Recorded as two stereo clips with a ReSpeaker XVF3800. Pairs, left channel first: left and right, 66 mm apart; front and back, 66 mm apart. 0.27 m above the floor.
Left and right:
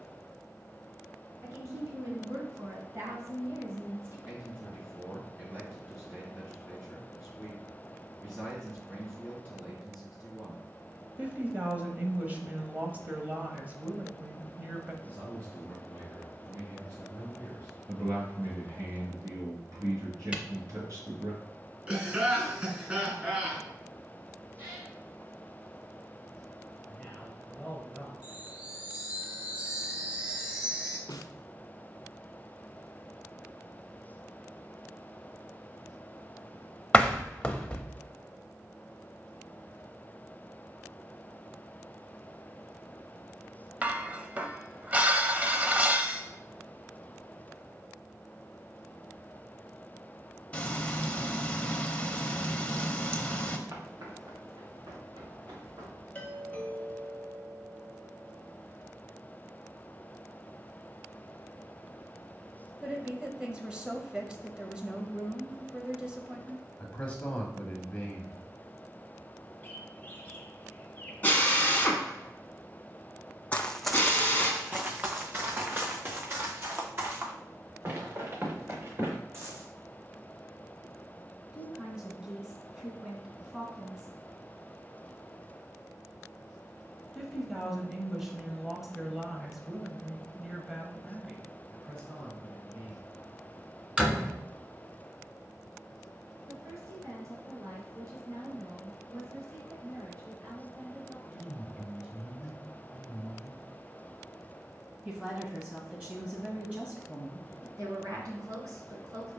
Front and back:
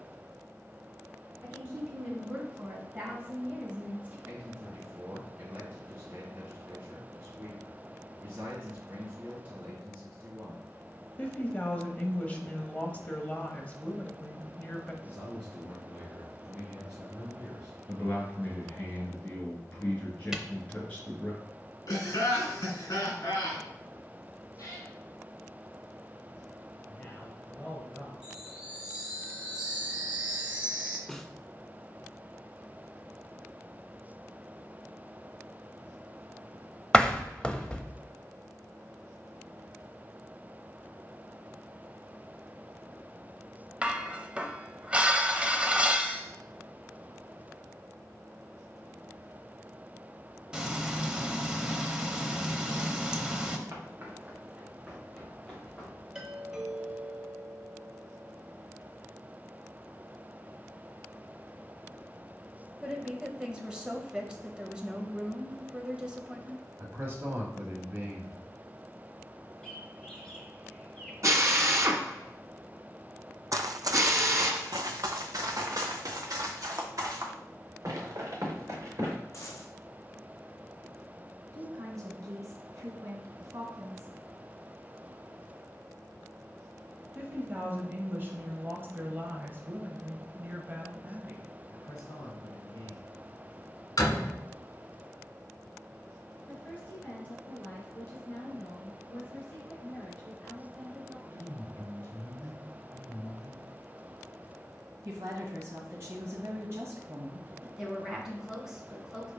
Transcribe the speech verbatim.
I can keep you in work for a thousand years in eighteen thirty-four, elected to state legislature, Sweet. Resides in Springfield till eighteen sixty-one. fifty thousand Englishmen lost their lives willingly nearby. As I was the work-waiter for many several years. The black-knitted hand of the old pleader gently touched the brow. Oh, no. Could it be that things were so fixed that there was no room for further disappointment? I pressed on, but in vain. Two kinds of geese frequent Falklands. Fifty thousand Englishmen lost their lives willingly near Battle Abbey. I pressed on, but in vain. The first event of her life, which is now known, was her secret marriage with Alexander Butler. She flattered herself that she was a very just woman. They were wrapped in cloaks, but cloaks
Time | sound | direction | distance
1.4 | a woman speaking | 125° right | 3.5 m
4.3 | a man speaking | 125° right | 2 m
11.2 | a woman speaking | 50° right | 1.0 m
15.0 | a man speaking | 80° right | 3 m
17.9 | a man speaking | 65° right | 3.5 m
20.3 | a camera shutter | 120° right | 0.7 m
21.9 | laughter | 25° right | 3.5 m
24.6 | a cat meowing | 35° right | 3 m
26.9 | a man speaking | 20° left | 1.6 m
28.2 | a chime | 130° right | 1.3 m
31.1 | a snare drum | 85° left | 0.6 m
36.9 | a door slam | 55° left | 0.6 m
43.8 | dishes clattering | 130° right | 0.7 m
50.5 | frying | 120° left | 0.8 m
53.7 | footsteps | 130° right | 2.5 m
56.1 | a doorbell | 115° left | 1.4 m
62.8 | a woman speaking | 135° right | 0.9 m
66.8 | a man speaking | 150° left | 1.5 m
69.6 | a bird | 65° left | 1.6 m
71.2 | a drill | 150° left | 1.2 m
73.5 | running footsteps | 160° left | 0.6 m
79.3 | a dropped coin | 45° right | 1.9 m
81.5 | a woman speaking | 165° right | 2.5 m
87.2 | a woman speaking | 170° right | 1.2 m
91.7 | a man speaking | 40° right | 3 m
94.0 | a door slam | 15° right | 1.9 m
96.5 | a woman speaking | 65° right | 3 m
101.3 | a man speaking | 20° right | 1.6 m
105.0 | a woman speaking | 155° right | 1.6 m
107.8 | a woman speaking | 95° right | 3 m